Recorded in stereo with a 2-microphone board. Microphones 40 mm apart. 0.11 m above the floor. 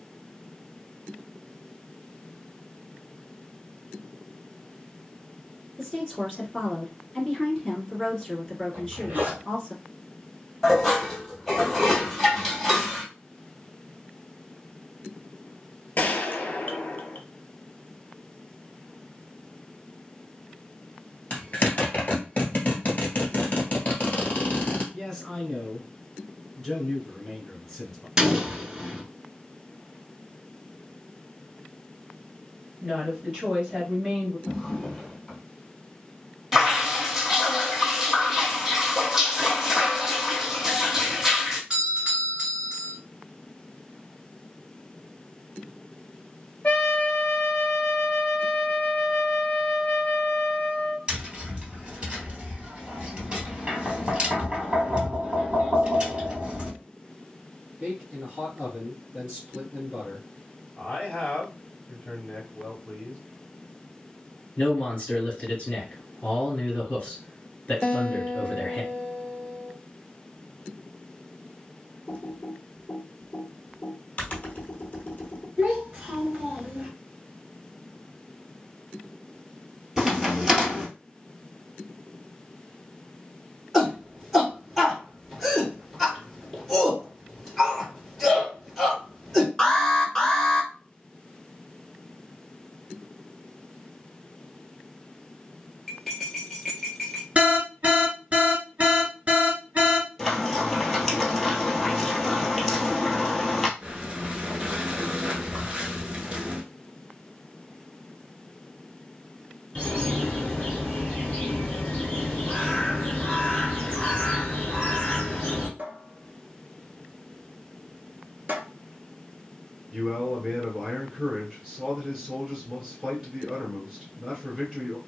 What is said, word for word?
The state's horse had followed, and behind him the roadster with the broken shoes, also. Yes, I know. Joe knew the remainder of the sentence. Not if the choice had remained with him. Bake in a hot oven, then split in butter. I have, returned Nick, well pleased. No monster lifted its neck. All knew the hoofs that thundered over their head. Buell, a man of iron courage, saw that his soldiers must fight to the uttermost, not for victory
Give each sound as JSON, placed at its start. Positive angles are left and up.
{"t": 5.8, "sound": "a woman speaking", "side_deg": 5, "distance_m": 1.5}
{"t": 8.7, "sound": "a zipper", "side_deg": -50, "distance_m": 1.1}
{"t": 10.6, "sound": "dishes clattering", "side_deg": 5, "distance_m": 1.7}
{"t": 16.0, "sound": "a gunshot", "side_deg": 45, "distance_m": 0.6}
{"t": 21.3, "sound": "a zipper", "side_deg": 35, "distance_m": 1.5}
{"t": 24.9, "sound": "a man speaking", "side_deg": 10, "distance_m": 1.4}
{"t": 28.2, "sound": "an explosion", "side_deg": -20, "distance_m": 0.7}
{"t": 32.8, "sound": "a woman speaking", "side_deg": -20, "distance_m": 1.9}
{"t": 34.5, "sound": "a drawer", "side_deg": 5, "distance_m": 1.7}
{"t": 36.5, "sound": "dripping", "side_deg": -10, "distance_m": 1.4}
{"t": 41.7, "sound": "a doorbell", "side_deg": -20, "distance_m": 1.8}
{"t": 46.6, "sound": "a trumpet", "side_deg": 30, "distance_m": 1.5}
{"t": 51.1, "sound": "tapping", "side_deg": -25, "distance_m": 1.5}
{"t": 57.8, "sound": "a man speaking", "side_deg": -25, "distance_m": 1.6}
{"t": 60.8, "sound": "a man speaking", "side_deg": 25, "distance_m": 1.6}
{"t": 64.6, "sound": "a man speaking", "side_deg": 30, "distance_m": 1.6}
{"t": 67.8, "sound": "a guitar", "side_deg": 25, "distance_m": 0.5}
{"t": 72.1, "sound": "typing on a keyboard", "side_deg": 35, "distance_m": 1.1}
{"t": 75.6, "sound": "a child speaking", "side_deg": -20, "distance_m": 1.2}
{"t": 80.0, "sound": "a crack", "side_deg": -10, "distance_m": 1.2}
{"t": 83.7, "sound": "a shout", "side_deg": -5, "distance_m": 2.0}
{"t": 89.6, "sound": "an alarm", "side_deg": 10, "distance_m": 0.8}
{"t": 95.9, "sound": "cutlery clinking", "side_deg": 0, "distance_m": 1.2}
{"t": 97.3, "sound": "an alarm", "side_deg": -30, "distance_m": 1.1}
{"t": 100.2, "sound": "frying", "side_deg": 0, "distance_m": 1.0}
{"t": 103.8, "sound": "breathing", "side_deg": -30, "distance_m": 0.9}
{"t": 109.8, "sound": "a bird", "side_deg": 20, "distance_m": 1.5}
{"t": 115.8, "sound": "a cupboard door", "side_deg": -50, "distance_m": 0.6}
{"t": 119.9, "sound": "a man speaking", "side_deg": -20, "distance_m": 1.6}